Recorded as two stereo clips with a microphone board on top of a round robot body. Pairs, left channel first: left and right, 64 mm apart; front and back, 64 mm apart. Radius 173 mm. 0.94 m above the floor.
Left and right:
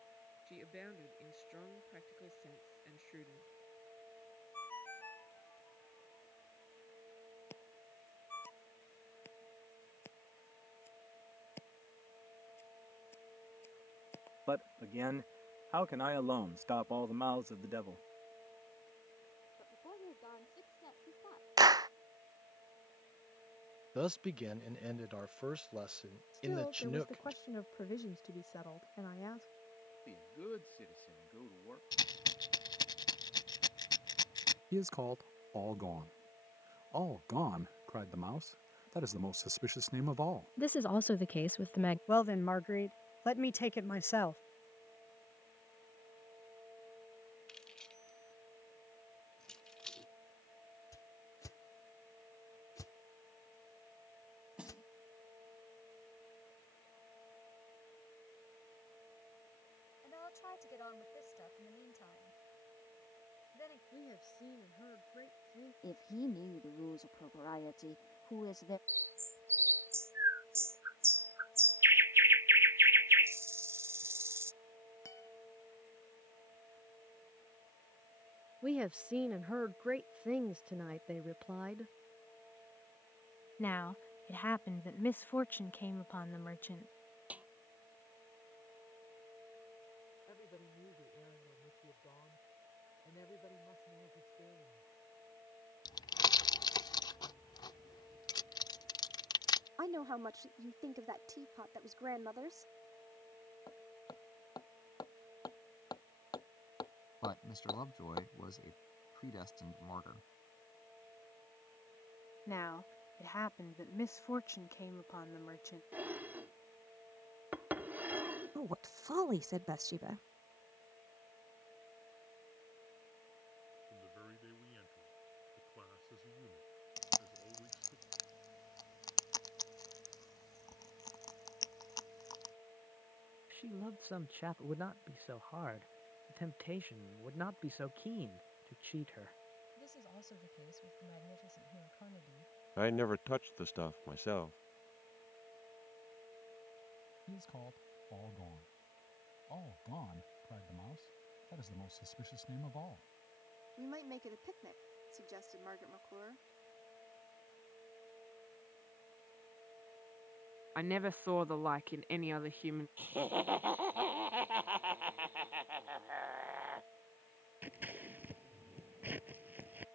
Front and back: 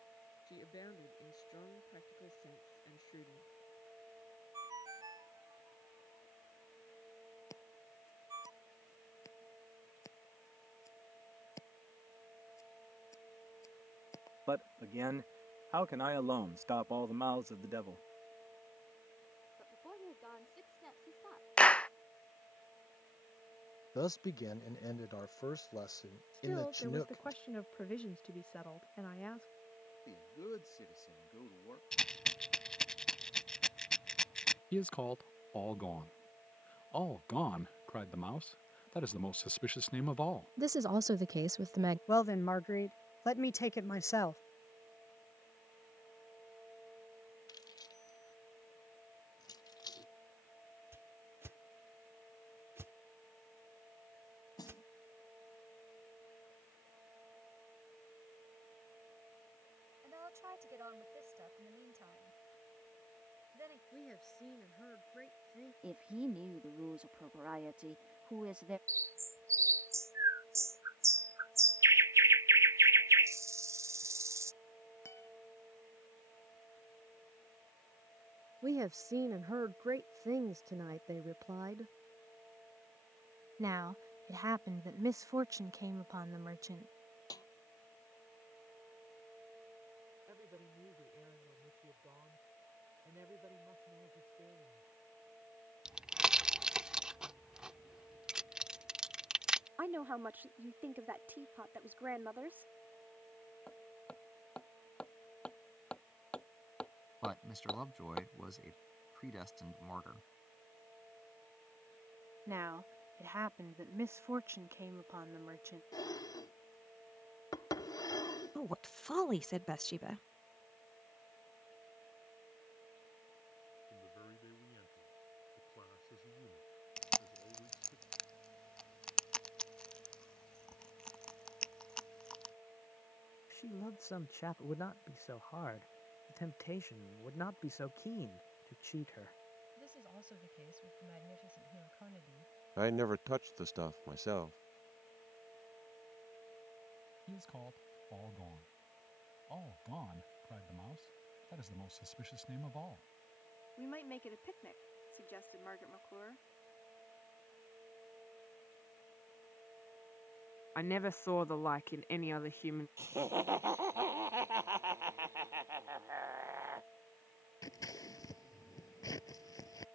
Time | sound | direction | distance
0.5 | a woman speaking | 5° right | ?
4.5 | a ringtone | 150° left | ?
7.5 | scissors | 40° left | ?
14.5 | a man speaking | 135° right | ?
19.6 | a woman speaking | 85° left | ?
21.6 | a clap | 70° right | ?
23.9 | a man speaking | 15° right | ?
26.3 | a woman speaking | 70° left | ?
30.1 | a man speaking | 25° left | ?
31.9 | a rattle | 80° left | ?
34.7 | a man speaking | 65° right | ?
40.6 | a woman speaking | 155° left | ?
42.1 | a man speaking | 40° left | ?
47.5 | keys jangling | 10° left | ?
50.9 | a whoosh | 130° left | ?
54.6 | a snare drum | 15° right | ?
60.0 | a woman speaking | 135° left | ?
63.9 | a woman speaking | 85° left | ?
65.8 | a woman speaking | 105° left | ?
68.9 | a bird | 140° right | ?
75.0 | a guitar | 50° left | ?
78.6 | a woman speaking | 160° right | ?
83.6 | a woman speaking | 150° left | ?
87.3 | a snare drum | 20° right | ?
90.3 | a woman speaking | 125° left | ?
95.8 | a pop | 100° left | ?
99.8 | a woman speaking | 120° right | ?
103.7 | hammering | 75° left | ?
107.2 | a man speaking | 90° left | ?
112.5 | a woman speaking | 135° left | ?
115.9 | dishes clattering | 25° right | ?
118.5 | a woman speaking | 80° right | ?
123.9 | a man speaking | straight ahead | ?
127.0 | chewing | 75° left | ?
133.5 | a man speaking | 35° right | ?
139.8 | a woman speaking | 110° left | ?
142.8 | a man speaking | 145° left | ?
147.3 | a man speaking | 95° left | ?
153.8 | a woman speaking | 60° right | ?
160.8 | a woman speaking | 35° right | ?
163.0 | laughter | 145° right | ?
167.6 | scissors | 25° right | ?